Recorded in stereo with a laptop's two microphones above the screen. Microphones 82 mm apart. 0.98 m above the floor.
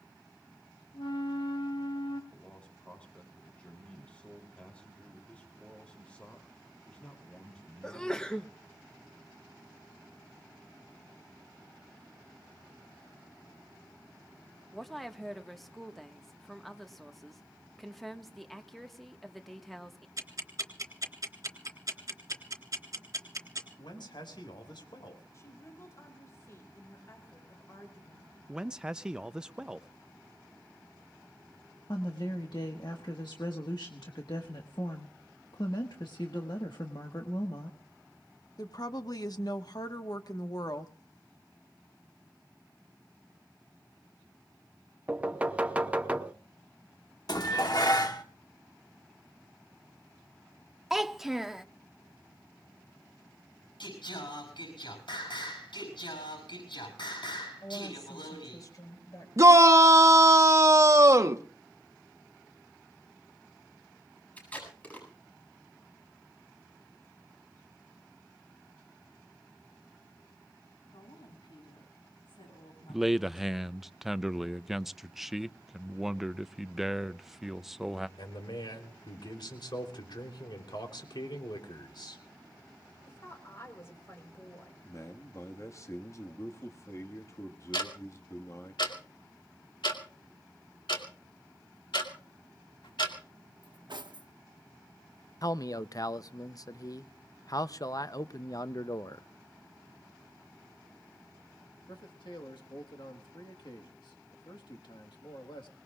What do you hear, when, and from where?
0.9 s a flute: 70° left (ahead or behind), 1.4 m
2.3 s a man speaking: 15° left (ahead or behind), 3 m
7.8 s a sneeze: 10° left (ahead or behind), 0.9 m
14.7 s a woman speaking: centre (ahead or behind), 1.6 m
20.2 s ticking: 45° right (ahead or behind), 3.5 m
23.8 s a man speaking: 70° left (ahead or behind), 5 m
25.3 s a woman speaking: 40° left (ahead or behind), 5 m
28.5 s a man speaking: 10° right (ahead or behind), 0.6 m
31.9 s a woman speaking: 65° left (ahead or behind), 1.4 m
38.6 s a woman speaking: 55° left (ahead or behind), 1.4 m
45.1 s knocking: 20° right (ahead or behind), 0.7 m
47.3 s dishes clattering: 55° left (ahead or behind), 1.2 m
50.9 s a child speaking: 5° right (ahead or behind), 0.8 m
53.8 s singing: 80° left, 10 m
57.6 s a woman speaking: 50° left (ahead or behind), 5 m
59.4 s a shout: 40° right (ahead or behind), 1.0 m
64.4 s tape being pulled: 20° left (ahead or behind), 9 m
70.9 s a woman speaking: 80° left, 8.5 m
72.9 s a man speaking: 5° right (ahead or behind), 0.5 m
78.2 s a man speaking: 70° left (ahead or behind), 3.5 m
83.1 s a woman speaking: 35° left (ahead or behind), 4 m
84.8 s a man speaking: 40° left (ahead or behind), 1.7 m
87.7 s ticking: 75° left (ahead or behind), 2.5 m
93.6 s cutlery clinking: 70° right (ahead or behind), 0.9 m
95.4 s a man speaking: 50° left (ahead or behind), 0.7 m
101.9 s a man speaking: 70° left (ahead or behind), 1.5 m